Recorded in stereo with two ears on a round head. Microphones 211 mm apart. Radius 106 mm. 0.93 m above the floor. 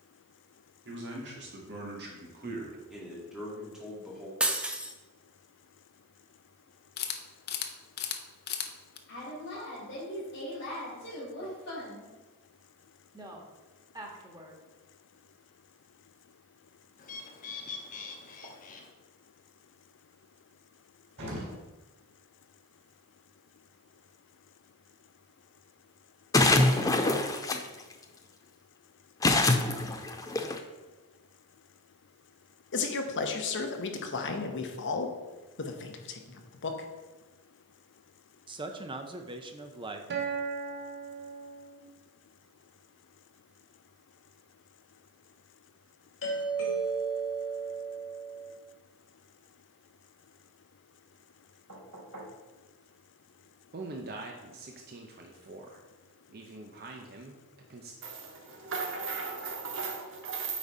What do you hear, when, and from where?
0.8 s a man speaking: 50° right (ahead or behind), 2.5 m; by 2.8 s 35° right (ahead or behind), 1.3 m
2.9 s a man speaking: centre (ahead or behind), 2 m
4.4 s breaking glass: 5° right (ahead or behind), 0.5 m
7.0 s a camera shutter: 45° left (ahead or behind), 0.7 m
9.1 s a woman speaking: 50° left (ahead or behind), 3.5 m
13.1 s a woman speaking: 15° right (ahead or behind), 1.4 m
17.0 s a bird: 35° left (ahead or behind), 0.8 m
18.4 s a pop: 75° right (ahead or behind), 1.5 m
21.2 s an explosion: 50° right (ahead or behind), 3.5 m
26.3 s a splash: 15° left (ahead or behind), 0.5 m
32.7 s a man speaking: 50° left (ahead or behind), 0.9 m
38.5 s a man speaking: 20° right (ahead or behind), 0.6 m
40.1 s a guitar: 50° right (ahead or behind), 1.0 m
46.2 s a doorbell: 60° left (ahead or behind), 2.5 m
51.7 s knocking: 90° right, 3 m
53.7 s a man speaking: 40° right (ahead or behind), 0.7 m
58.0 s a rattle: 55° right (ahead or behind), 1.1 m